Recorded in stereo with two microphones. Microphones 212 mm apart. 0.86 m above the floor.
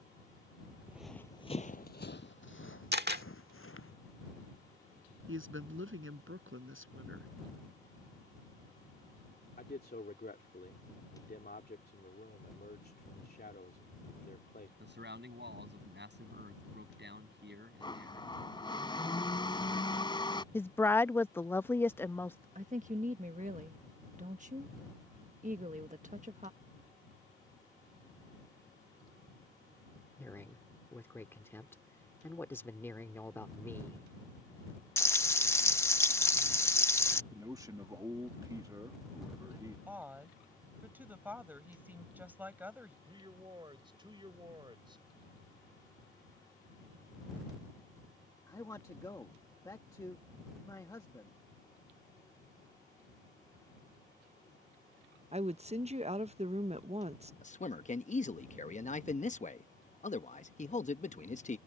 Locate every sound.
0.9 s running footsteps: 10° right (ahead or behind); by 3.9 s 75° left (ahead or behind)
2.9 s a camera shutter: 50° right (ahead or behind)
5.3 s a woman speaking: 65° right (ahead or behind)
9.6 s a man speaking: 45° left (ahead or behind)
14.8 s a man speaking: 50° right (ahead or behind)
17.8 s a blender: 20° left (ahead or behind)
20.5 s a woman speaking: 10° left (ahead or behind)
22.6 s a woman speaking: 35° right (ahead or behind)
30.2 s a man speaking: 10° left (ahead or behind)
35.0 s frying: 10° left (ahead or behind)
37.3 s a man speaking: 15° right (ahead or behind)
39.9 s a woman speaking: 10° right (ahead or behind)
43.1 s a man speaking: 20° right (ahead or behind)
48.5 s a man speaking: 15° left (ahead or behind)
55.3 s a woman speaking: 30° right (ahead or behind)
57.4 s a man speaking: 35° left (ahead or behind)